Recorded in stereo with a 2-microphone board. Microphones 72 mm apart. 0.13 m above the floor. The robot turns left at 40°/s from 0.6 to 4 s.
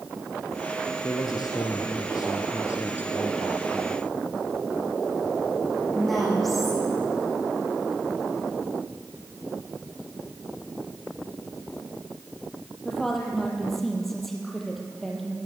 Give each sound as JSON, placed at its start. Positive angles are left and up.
{"t": 1.0, "sound": "a man speaking", "azimuth_deg": 120, "distance_m": 2.0}
{"t": 5.9, "sound": "a woman speaking", "side_deg": 0, "distance_m": 8.5}
{"t": 12.8, "sound": "a woman speaking", "side_deg": 5, "distance_m": 4.0}